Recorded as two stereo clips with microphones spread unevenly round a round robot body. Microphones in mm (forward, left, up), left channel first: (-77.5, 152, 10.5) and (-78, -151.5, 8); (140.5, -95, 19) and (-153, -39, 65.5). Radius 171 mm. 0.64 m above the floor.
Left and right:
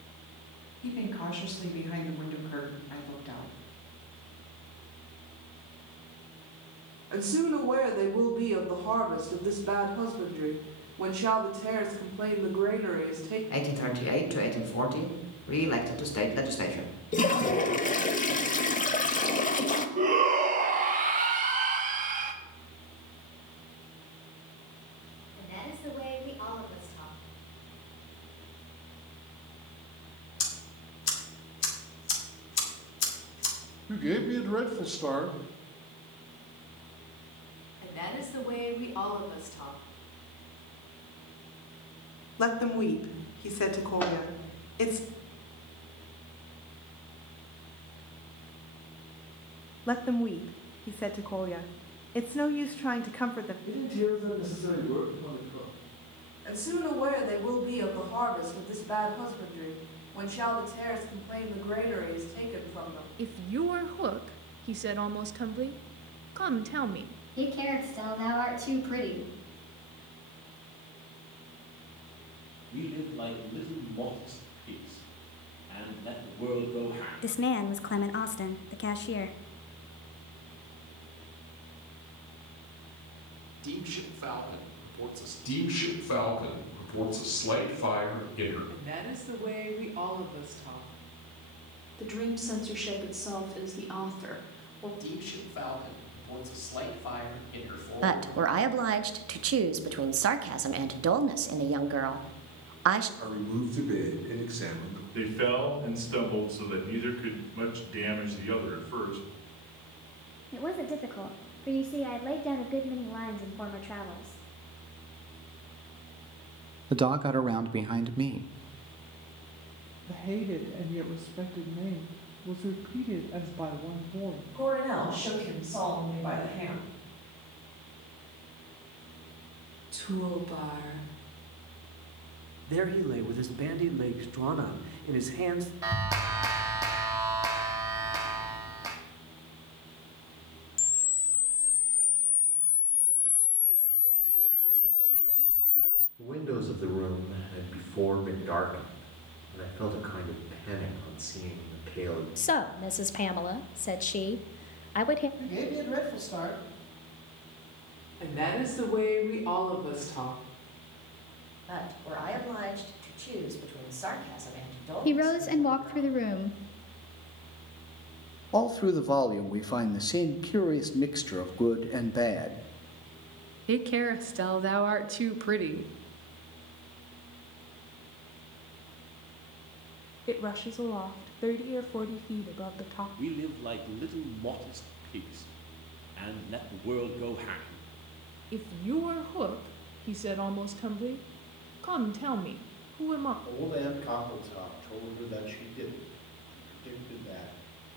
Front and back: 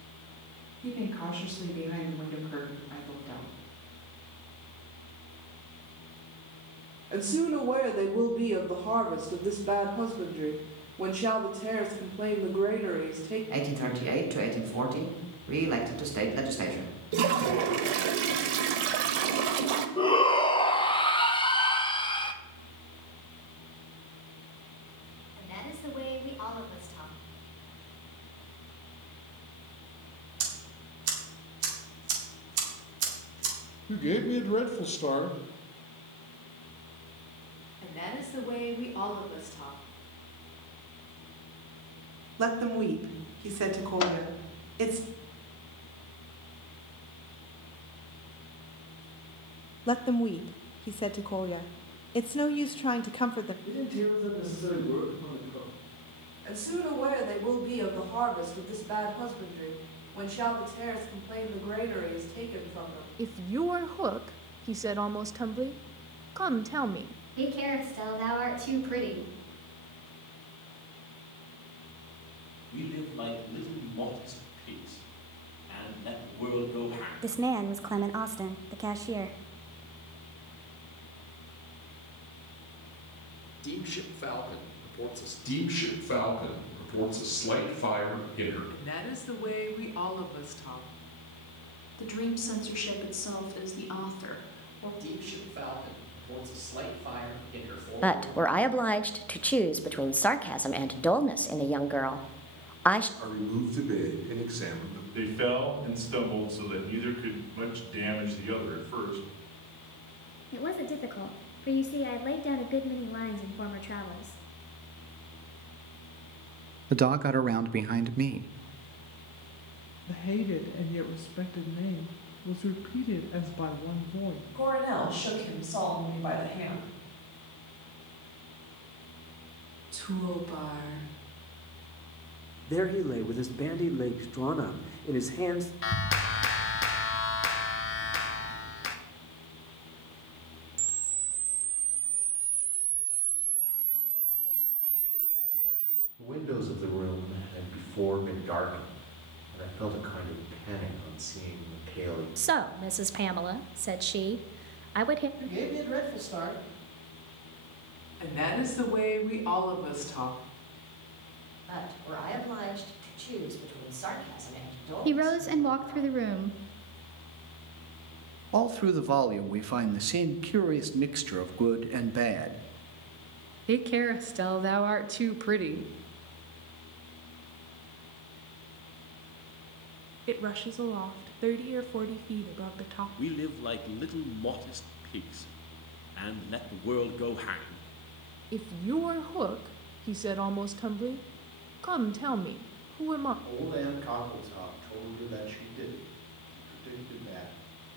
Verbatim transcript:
Peeping cautiously behind the window curtain, I looked out. And soon aware they will be of the harvest of this bad husbandry, when shall the tares complain the granary is taken? eighteen thirty-eight to eighteen fourteen, re-elected to state legislature. You gave me a dreadful start. And that is the way we all of us talk. Let them weep, he said to Koya. It's... Let them weep, he said to Koya. It's no use trying to comfort them. Isn't tears unnecessary work upon the crop? And soon aware they will be of the harvest of this bad husbandry, when shall the tares complain the granary is taken from them? If you are Hook, he said almost humbly, come tell me. You can't, Stella, thou art too pretty. We live like little modest pigs, and let the world go hang. This man was Clement Austin, the cashier. Steamship Falcon reports a steamship Falcon reports a slight fire in her. And that is the way we all of us talk. The dream censorship itself is the author. Well, Steamship Falcon reports a slight fire in her form. But were I obliged to choose between sarcasm and dullness in a young girl, I sh- I removed the bed and examined them. They fell and stumbled so that neither could much damage the other at first. It wasn't difficult, for you see, I had laid down a good many lines in former travels. The dog got around behind me. The hated and yet respected name was repeated as by one voice. Coronel shook him solemnly by the hand. Toolbar. There he lay with his bandy legs drawn up and his hands... The windows of the room had before been darkened, and I felt a kind of panic on seeing the pale... So, Missus Pamela, said she, I would hit... You gave me a dreadful start. And that is the way we all of us talk. But were I obliged to choose between sarcasm and dullness... He rose and walked through the room. All through the volume we find the same curious mixture of good and bad. Take care, Estelle, thou art too pretty. It rushes aloft, thirty or forty feet above the top. We live like little modest pigs, and let the world go hang. If you are Hook, he said almost humbly, come tell me, who am I? Old Aunt Cockletop told her that she didn't. She predicted that.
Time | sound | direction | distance
0.8 | a woman speaking | 70° left | 4 m
7.1 | a woman speaking | 120° right | 1.5 m
13.5 | a man speaking | 125° left | 2.5 m
17.1 | a toilet flushing | 155° left | 0.9 m
20.0 | a shout | 50° right | 1.1 m
25.4 | a woman speaking | 20° left | 2.5 m
30.4 | ticking | 125° left | 2.5 m
33.9 | a man speaking | 5° right | 1.2 m
37.8 | a woman speaking | 55° left | 2 m
42.4 | a woman speaking | 120° left | 1.8 m
44.0 | a microwave | 5° left | 0.9 m
49.9 | a woman speaking | 10° left | 0.5 m
53.6 | a man speaking | 55° left | 6.5 m
56.5 | a woman speaking | 170° left | 5 m
63.2 | a woman speaking | 105° right | 0.5 m
67.4 | a woman speaking | 170° right | 6.5 m
72.7 | a man speaking | 15° left | 3 m
77.2 | a woman speaking | 85° left | 0.5 m
83.6 | a man speaking | 55° right | 2 m
85.5 | a man speaking | 40° left | 3 m
88.7 | a woman speaking | 25° right | 1.5 m
92.0 | a woman speaking | straight ahead | 1.9 m
95.0 | a man speaking | 105° left | 3.5 m
98.0 | a woman speaking | 85° right | 0.9 m
103.2 | a man speaking | 140° right | 3.5 m
105.1 | a man speaking | 140° right | 5.5 m
110.5 | a woman speaking | 5° left | 0.8 m
116.9 | a man speaking | 145° right | 0.5 m
120.1 | a woman speaking | 10° right | 0.7 m
124.5 | a woman speaking | 5° left | 4 m
129.9 | a woman speaking | 150° right | 6.5 m
132.7 | a man speaking | 90° right | 1.3 m
135.8 | a clap | 15° right | 1.0 m
140.8 | a camera shutter | 145° left | 0.5 m
146.2 | a man speaking | 175° right | 6.5 m
152.4 | a woman speaking | 130° left | 0.6 m
155.4 | a man speaking | 170° left | 4 m
158.2 | a woman speaking | 15° left | 1.7 m
161.7 | a woman speaking | 170° right | 5 m
165.1 | a woman speaking | 130° left | 0.6 m
168.5 | a man speaking | 165° left | 0.8 m
173.7 | a woman speaking | 135° right | 0.9 m
180.3 | a woman speaking | 160° left | 0.7 m
183.2 | a man speaking | 35° right | 0.7 m
188.5 | a woman speaking | 110° right | 0.5 m
193.4 | a man speaking | 155° left | 3.5 m